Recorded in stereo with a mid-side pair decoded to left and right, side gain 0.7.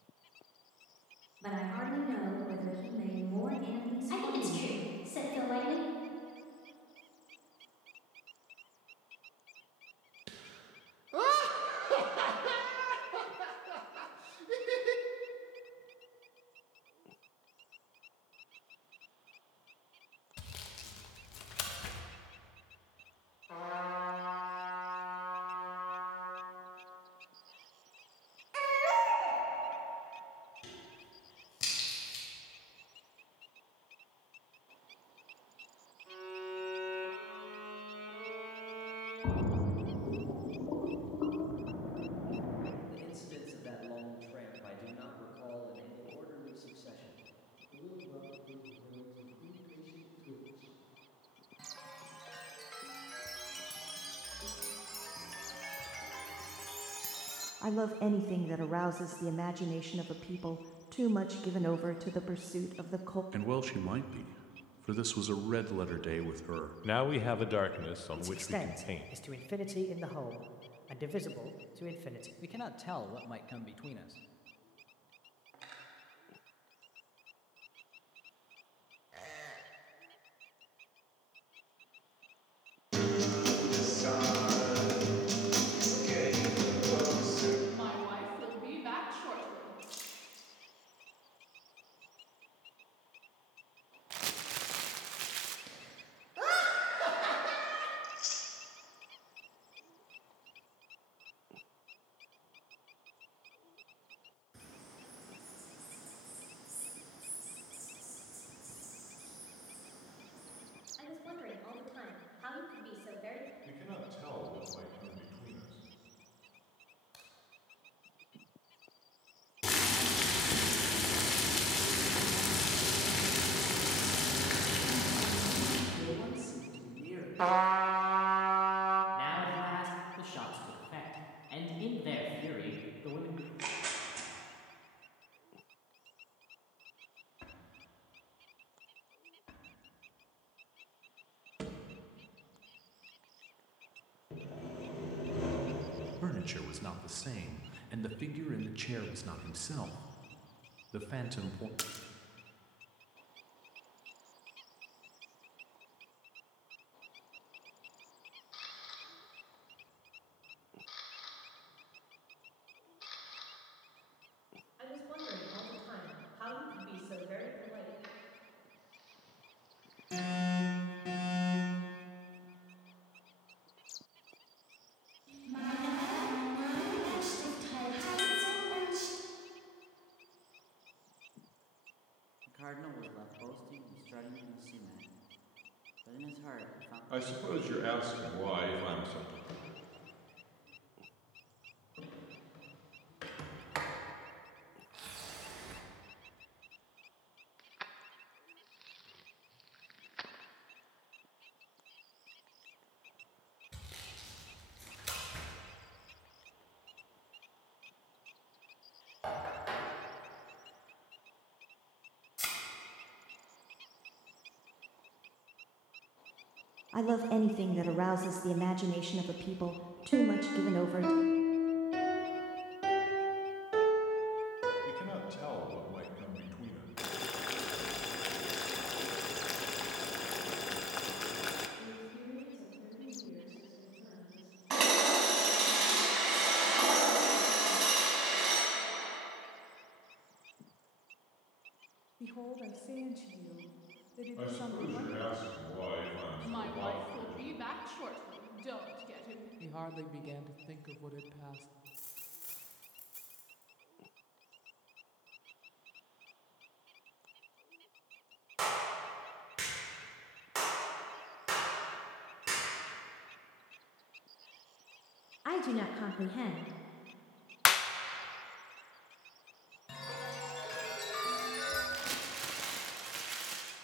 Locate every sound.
1.4 s a woman speaking: 10° right, 3 m
4.1 s a woman speaking: 60° left, 3.5 m
10.3 s laughter: 60° right, 0.8 m
20.4 s sawing: 55° left, 1.2 m
23.5 s a trumpet: 40° left, 3.5 m
28.5 s a baby crying: 40° right, 2 m
30.6 s a crack: 45° left, 3.5 m
36.1 s a violin: 35° right, 2.5 m
39.2 s a splash: 50° left, 1.7 m
42.9 s a man speaking: 35° left, 2 m
47.7 s a man speaking: 50° left, 3 m
51.6 s a chime: 5° right, 1.0 m
57.6 s a woman speaking: 15° right, 0.5 m
63.3 s a man speaking: 50° right, 0.5 m
66.8 s a man speaking: 35° left, 0.5 m
68.2 s a man speaking: 10° left, 0.9 m
72.4 s a man speaking: 25° left, 0.6 m
75.5 s cutlery clinking: 55° right, 1.7 m
79.1 s a squeak: 25° right, 1.0 m
82.9 s a guitar: 25° right, 1.2 m
87.7 s a woman speaking: 40° right, 3 m
89.8 s a splash: 5° left, 2 m
94.1 s crumpling: 60° right, 0.6 m
95.7 s laughter: 40° right, 2.5 m
98.0 s chewing: 65° left, 1.2 m
104.5 s a bird: 10° right, 3 m
111.0 s a woman speaking: 10° right, 2.5 m
113.7 s a man speaking: 15° right, 4 m
117.1 s a crack: 15° left, 2.5 m
119.6 s boiling: 30° left, 1.6 m
125.9 s a woman speaking: straight ahead, 3 m
127.4 s a trumpet: 25° right, 1.1 m
129.2 s a man speaking: 55° left, 1.6 m
133.4 s tearing paper: 45° right, 2 m
137.4 s a drawer: 50° left, 1.4 m
141.6 s a thud: 25° right, 1.2 m
144.3 s sawing: 30° left, 2.5 m
146.2 s a man speaking: 25° right, 1.0 m
151.8 s a splash: straight ahead, 0.8 m
158.5 s a camera shutter: 50° left, 1.6 m
164.8 s a woman speaking: 35° right, 4 m
168.0 s keys jangling: 10° right, 2.5 m
170.1 s an alarm: 45° left, 3.5 m
175.3 s a cupboard door: 45° right, 2.5 m
178.2 s a chime: 30° left, 0.5 m
182.5 s a man speaking: 50° right, 1.4 m
187.1 s a man speaking: 55° right, 1.8 m
189.3 s a drawer: 55° left, 2.5 m
193.4 s a sliding door: 40° right, 1.5 m
197.6 s keys jangling: 5° right, 0.6 m
203.7 s sawing: straight ahead, 3 m
209.2 s knocking: 15° right, 4 m
212.4 s a thud: 10° left, 2 m
216.9 s a woman speaking: 20° right, 0.6 m
220.1 s a piano: 25° right, 2 m
224.8 s a man speaking: 35° left, 1.9 m
227.0 s boiling: 25° left, 0.8 m
231.8 s a woman speaking: 70° left, 2.5 m
234.7 s hammering: 35° right, 3.5 m
242.2 s a woman speaking: 40° left, 1.5 m
244.4 s a man speaking: 40° left, 4 m
246.4 s a woman speaking: straight ahead, 1.6 m
249.6 s a woman speaking: 5° right, 0.9 m
251.9 s a dropped coin: 10° left, 2.0 m
258.6 s a clap: 30° right, 3.5 m
265.4 s a woman speaking: 35° left, 0.8 m
267.6 s a clap: 40° left, 0.5 m
269.9 s a chime: 30° left, 2 m
271.9 s crumpling: 30° right, 1.4 m